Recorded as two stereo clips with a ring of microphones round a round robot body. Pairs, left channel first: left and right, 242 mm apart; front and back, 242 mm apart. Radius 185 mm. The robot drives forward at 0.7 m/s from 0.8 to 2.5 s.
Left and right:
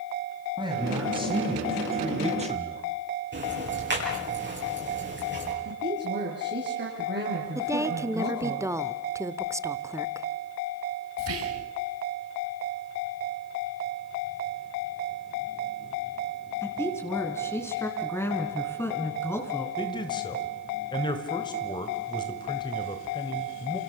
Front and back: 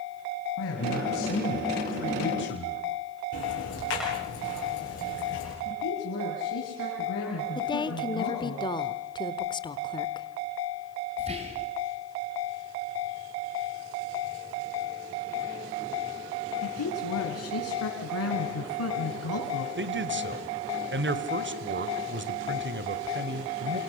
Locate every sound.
0.6 s a man speaking: 20° right, 3.5 m; by 2.8 s 30° right, 2.5 m
3.3 s ticking: 50° right, 8.5 m
5.7 s a woman speaking: 45° right, 6 m
7.5 s a woman speaking: 30° right, 1.2 m
11.2 s whispering: 110° right, 2.5 m
16.6 s a woman speaking: 10° left, 3.5 m
19.8 s a man speaking: 160° left, 1.8 m